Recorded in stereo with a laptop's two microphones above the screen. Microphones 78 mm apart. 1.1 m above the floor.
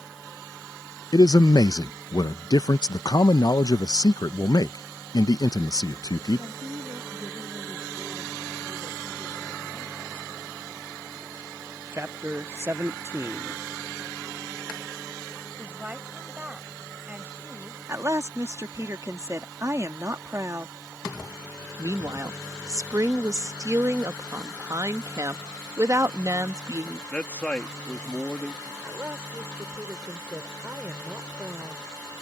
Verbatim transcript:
It is amazing what a difference the common knowledge of a secret will make in the intimacy of two people. Chapter seventeen. His wife was back, and she... At last Mister Peterkin said, "I am not proud." Meanwhile, spring was stealing upon Pine Camp without man's beauty. That sight was more than... At last Mister Peterkin said, "I am not proud."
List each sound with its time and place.
1.1 s a man speaking: 55° left (ahead or behind)
6.4 s a woman speaking: 60° right (ahead or behind)
11.9 s a man speaking: 30° right (ahead or behind)
15.6 s a woman speaking: 20° right (ahead or behind)
17.9 s a woman speaking: 40° right (ahead or behind)
21.8 s a woman speaking: 40° right (ahead or behind)
27.1 s a man speaking: 15° left (ahead or behind)
28.8 s a woman speaking: 30° right (ahead or behind)